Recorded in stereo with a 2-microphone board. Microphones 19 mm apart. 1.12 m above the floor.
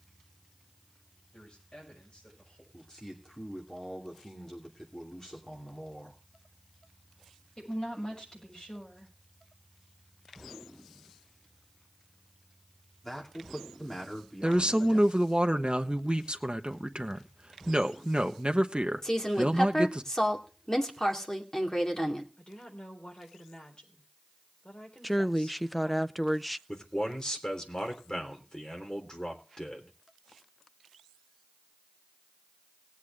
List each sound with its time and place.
1.3 s a man speaking: 50° left (ahead or behind), 6.5 m
2.7 s a man speaking: 30° left (ahead or behind), 2.5 m
7.6 s a woman speaking: 40° left (ahead or behind), 7.5 m
13.0 s a man speaking: 15° left (ahead or behind), 3.5 m
14.4 s a woman speaking: 55° right (ahead or behind), 1.0 m
19.0 s a woman speaking: 25° left (ahead or behind), 2.5 m
22.4 s a woman speaking: 55° left (ahead or behind), 4 m
25.0 s a woman speaking: centre (ahead or behind), 0.5 m
26.7 s a man speaking: 35° left (ahead or behind), 3.5 m